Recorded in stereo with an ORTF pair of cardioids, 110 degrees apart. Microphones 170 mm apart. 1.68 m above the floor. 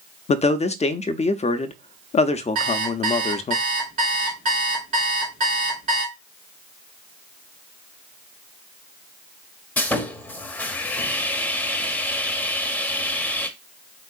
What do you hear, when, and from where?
0.3 s a man speaking: 40° left, 0.6 m
2.5 s an alarm clock: 55° right, 3 m
9.8 s sawing: 10° left, 0.9 m